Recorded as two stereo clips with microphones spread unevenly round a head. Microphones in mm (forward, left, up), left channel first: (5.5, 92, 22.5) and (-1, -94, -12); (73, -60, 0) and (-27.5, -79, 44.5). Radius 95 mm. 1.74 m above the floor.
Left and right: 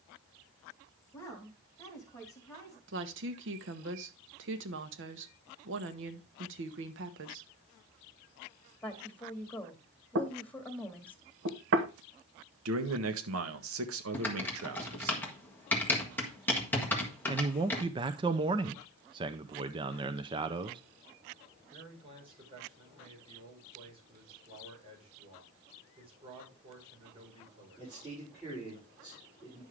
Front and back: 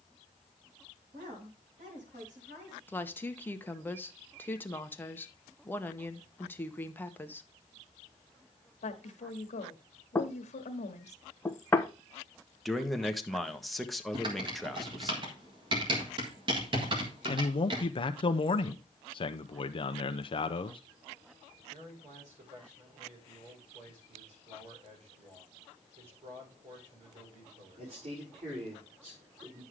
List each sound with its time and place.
1.1 s a woman speaking: 160° left, 3.5 m
2.9 s a woman speaking: 75° right, 1.1 m
8.8 s a woman speaking: 5° left, 1.3 m
10.2 s knocking: 80° right, 0.9 m
12.7 s a man speaking: 95° right, 1.3 m
14.1 s typing on a keyboard: 160° left, 1.6 m
17.3 s a man speaking: 30° right, 0.6 m
21.7 s a man speaking: 160° right, 5 m
27.8 s a man speaking: 160° right, 6.5 m